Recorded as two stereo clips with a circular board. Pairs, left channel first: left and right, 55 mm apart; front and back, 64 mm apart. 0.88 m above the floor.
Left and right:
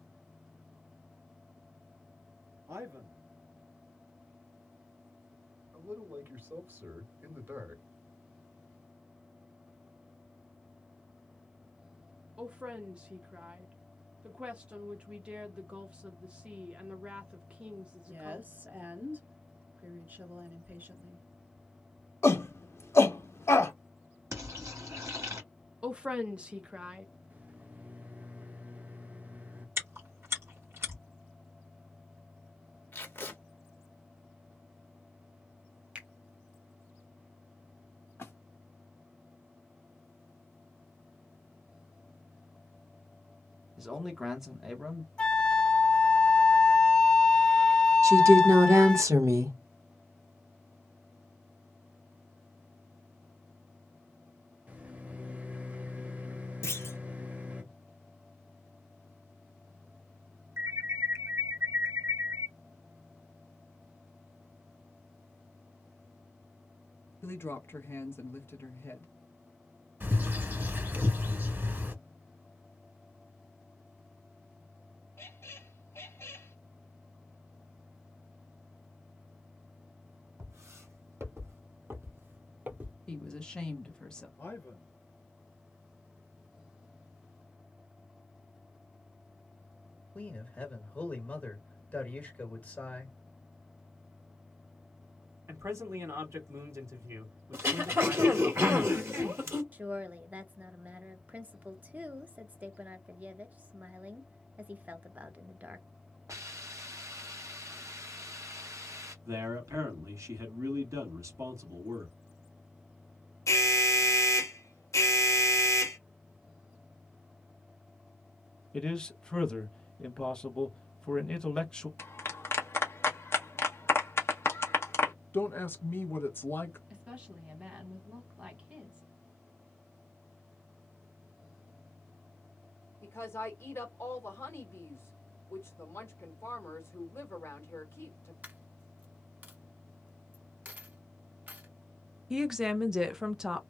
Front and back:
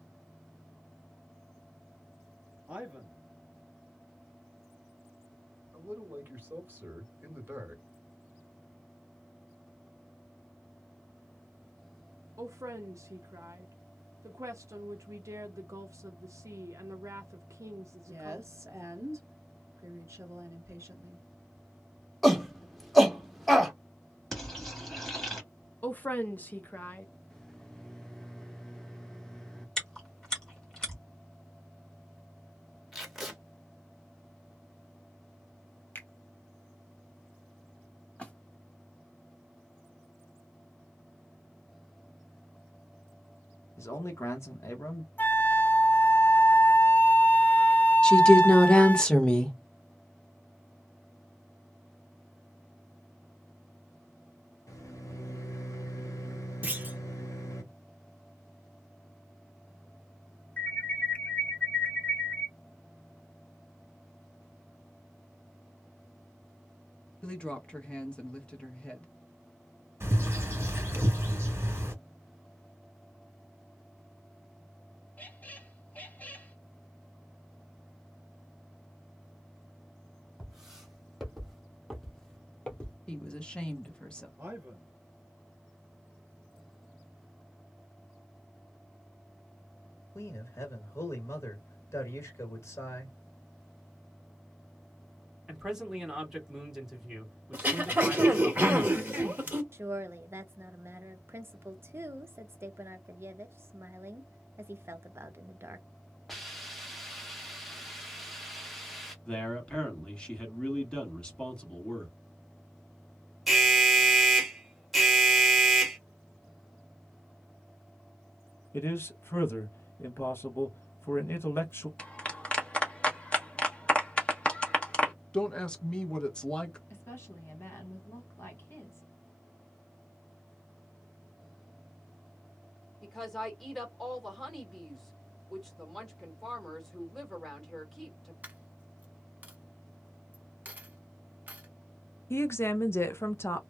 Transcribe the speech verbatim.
Ivan. A little like yourself, sir, in the dark. "O friends," he cried, "the quest on which we dared the gulfs of the sea and the wrath of kings is Yes, accomplished." and? queried Chauvelin impatiently. "O friends," he cried. His only grandson, Abram? She did not answer me. Lily dropped her hands and lifted her head. He was ashamed of herself. Ivan. Queen of Heaven, Holy Mother, Daryushka would sigh. And presently an object loomed into view, which Surely, that's not a matter of principle, too, said Stepan Arkadyevich, smiling, as he felt about in the dark. There, apparently, she had really done responsible work. It is, further, impossible for an intellectual... Don't ask me what it's like. Especially a man with look like his. Because I eat up all the honeybees, which the Munchkin farmers who live around here keep to... He examined it from top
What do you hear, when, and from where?
2.7 s a man speaking: 110° right, 1.2 m
5.7 s a man speaking: 130° right, 1.6 m
12.4 s a woman speaking: 155° right, 0.6 m
18.1 s a woman speaking: 140° right, 1.7 m
22.2 s a shout: 90° left, 1.0 m
24.3 s frying: 85° right, 1.9 m
25.8 s a woman speaking: 35° right, 0.7 m
27.3 s a microwave: 75° right, 0.6 m
29.8 s chewing: 80° right, 1.5 m
32.9 s tape being pulled: 95° left, 1.1 m
36.0 s a finger snap: 35° right, 1.0 m
38.2 s a splash: 65° left, 1.4 m
43.8 s a man speaking: 5° right, 0.8 m
45.2 s a flute: 30° left, 0.5 m
48.0 s a woman speaking: 75° right, 1.1 m
54.7 s a microwave: 25° right, 0.8 m
56.6 s a clunk: 120° left, 0.6 m
60.6 s an alarm: 65° right, 0.6 m
67.2 s a woman speaking: 70° left, 0.8 m
70.0 s a bird: 135° right, 1.9 m
75.2 s a squeak: 60° left, 0.9 m
80.4 s footsteps: 95° right, 1.9 m; by 82.9 s 55° right, 1.0 m
83.1 s a woman speaking: 45° left, 0.9 m
84.4 s a man speaking: 125° left, 0.8 m
90.2 s a man speaking: 35° left, 1.3 m
95.5 s a man speaking: 100° right, 1.5 m
97.5 s throat clearing: 120° right, 1.5 m
99.7 s a woman speaking: 140° right, 0.7 m
106.3 s a hiss: 90° right, 1.1 m
109.2 s a man speaking: 75° right, 1.5 m
113.5 s an alarm: 90° left, 1.1 m
118.7 s a man speaking: 20° left, 0.7 m
122.0 s a clap: 70° left, 0.8 m
125.3 s a woman speaking: 70° left, 0.7 m
126.9 s a woman speaking: 30° right, 1.2 m
133.0 s a woman speaking: 85° left, 1.3 m
138.4 s a dropped coin: 130° right, 0.9 m
142.3 s a woman speaking: 15° right, 0.6 m